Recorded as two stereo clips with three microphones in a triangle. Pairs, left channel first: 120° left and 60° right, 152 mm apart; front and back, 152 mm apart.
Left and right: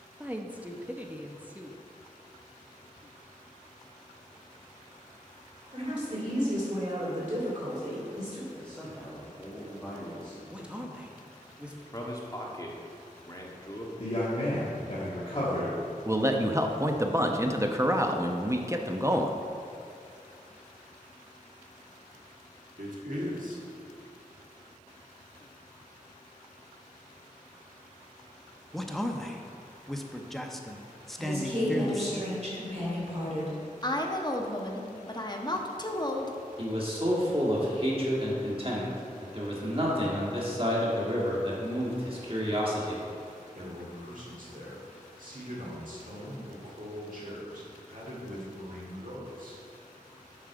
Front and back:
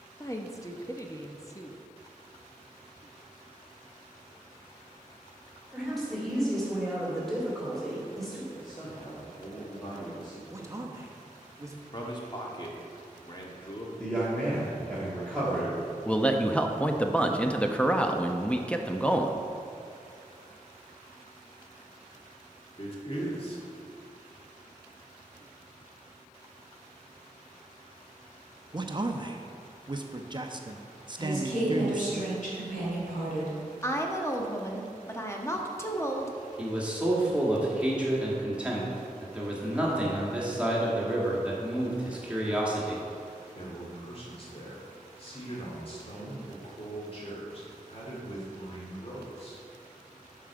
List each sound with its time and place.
0.2 s a woman speaking: straight ahead, 0.6 m
5.7 s a woman speaking: 90° right, 3 m
8.5 s a man speaking: 40° left, 1.5 m
10.5 s a man speaking: 135° right, 0.9 m
11.9 s a man speaking: 55° left, 1.2 m
14.0 s a man speaking: 80° left, 1.5 m
16.1 s a man speaking: 65° right, 0.5 m
22.8 s a man speaking: 45° right, 1.6 m
28.7 s a man speaking: 155° right, 0.6 m
31.2 s a woman speaking: 20° right, 3 m
33.8 s a woman speaking: 65° left, 0.8 m
36.6 s a man speaking: 100° right, 1.7 m
43.5 s a man speaking: 45° right, 1.8 m